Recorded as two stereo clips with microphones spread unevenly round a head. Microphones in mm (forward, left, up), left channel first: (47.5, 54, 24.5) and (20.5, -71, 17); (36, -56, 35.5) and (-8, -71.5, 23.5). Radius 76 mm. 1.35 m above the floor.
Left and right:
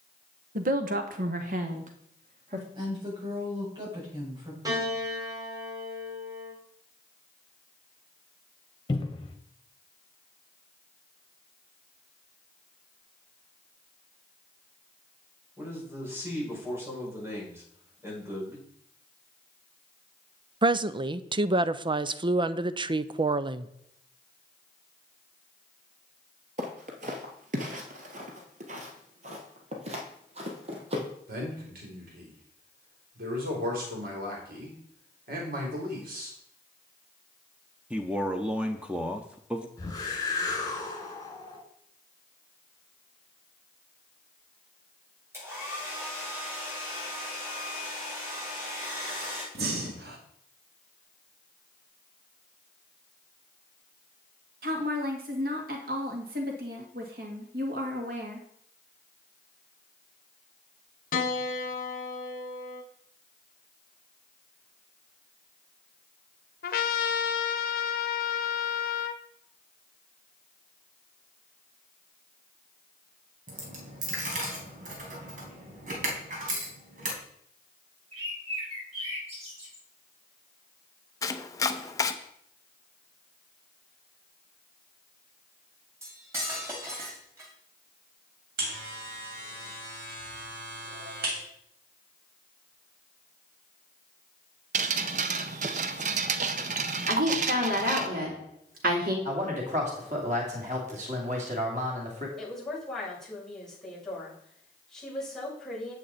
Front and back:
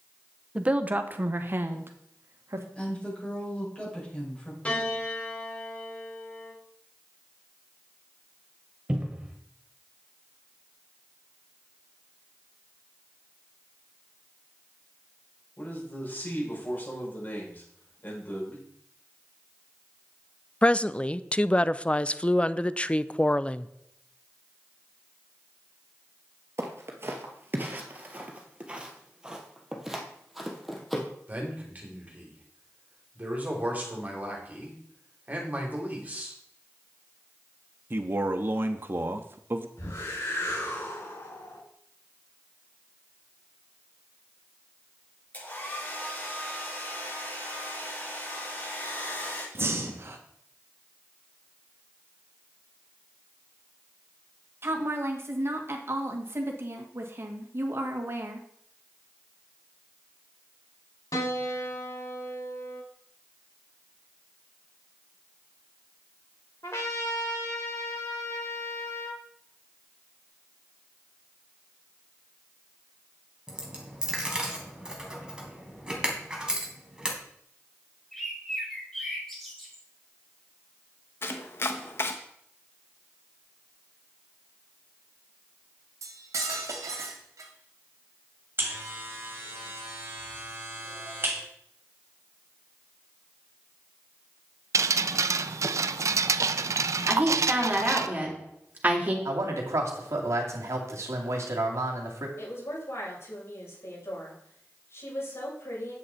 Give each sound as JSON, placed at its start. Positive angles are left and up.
{"t": 0.6, "sound": "a woman speaking", "azimuth_deg": -100, "distance_m": 1.1}
{"t": 2.8, "sound": "a woman speaking", "azimuth_deg": -45, "distance_m": 5.5}
{"t": 4.7, "sound": "a piano", "azimuth_deg": -40, "distance_m": 3.0}
{"t": 8.9, "sound": "a cupboard door", "azimuth_deg": 135, "distance_m": 0.9}
{"t": 15.6, "sound": "a man speaking", "azimuth_deg": -30, "distance_m": 5.5}
{"t": 20.6, "sound": "a woman speaking", "azimuth_deg": -55, "distance_m": 0.5}
{"t": 26.6, "sound": "footsteps", "azimuth_deg": -135, "distance_m": 2.0}
{"t": 31.3, "sound": "a man speaking", "azimuth_deg": -100, "distance_m": 3.5}
{"t": 37.9, "sound": "a man speaking", "azimuth_deg": 180, "distance_m": 0.7}
{"t": 39.8, "sound": "a whoosh", "azimuth_deg": 20, "distance_m": 3.5}
{"t": 45.3, "sound": "a hair dryer", "azimuth_deg": -30, "distance_m": 6.0}
{"t": 49.5, "sound": "breathing", "azimuth_deg": -125, "distance_m": 1.5}
{"t": 54.6, "sound": "a woman speaking", "azimuth_deg": -130, "distance_m": 2.0}
{"t": 61.1, "sound": "a piano", "azimuth_deg": 60, "distance_m": 1.3}
{"t": 66.6, "sound": "a trumpet", "azimuth_deg": 75, "distance_m": 0.8}
{"t": 73.5, "sound": "a dropped coin", "azimuth_deg": -80, "distance_m": 3.5}
{"t": 78.1, "sound": "a bird", "azimuth_deg": -65, "distance_m": 6.0}
{"t": 81.2, "sound": "chopping", "azimuth_deg": 20, "distance_m": 0.7}
{"t": 86.0, "sound": "cutlery clinking", "azimuth_deg": -175, "distance_m": 1.9}
{"t": 88.6, "sound": "a buzzer", "azimuth_deg": -115, "distance_m": 3.0}
{"t": 94.7, "sound": "dripping", "azimuth_deg": -145, "distance_m": 0.5}
{"t": 97.1, "sound": "a woman speaking", "azimuth_deg": -105, "distance_m": 3.5}
{"t": 99.2, "sound": "a man speaking", "azimuth_deg": -150, "distance_m": 2.5}
{"t": 102.4, "sound": "a woman speaking", "azimuth_deg": -5, "distance_m": 7.0}